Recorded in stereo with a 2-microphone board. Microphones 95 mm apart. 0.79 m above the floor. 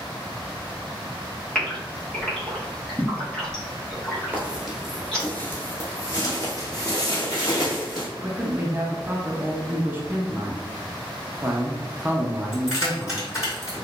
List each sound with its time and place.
1.6 s a gasp: 10° left (ahead or behind), 1.3 m
4.3 s footsteps: 15° right (ahead or behind), 0.8 m; by 8.1 s 45° left (ahead or behind), 1.9 m
8.2 s a man speaking: 20° right (ahead or behind), 0.5 m
12.5 s keys jangling: 35° left (ahead or behind), 1.8 m